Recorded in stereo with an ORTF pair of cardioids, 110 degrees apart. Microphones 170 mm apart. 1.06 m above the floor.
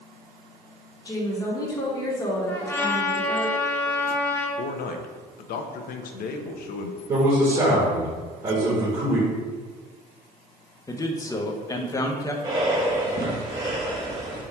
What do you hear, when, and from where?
1.1 s a woman speaking: 25° left, 1.1 m
2.5 s a trumpet: 15° left, 0.7 m
4.6 s a man speaking: 65° left, 0.6 m
7.1 s a man speaking: 35° right, 1.5 m
10.9 s a man speaking: 20° left, 0.6 m
12.4 s breathing: 25° right, 0.9 m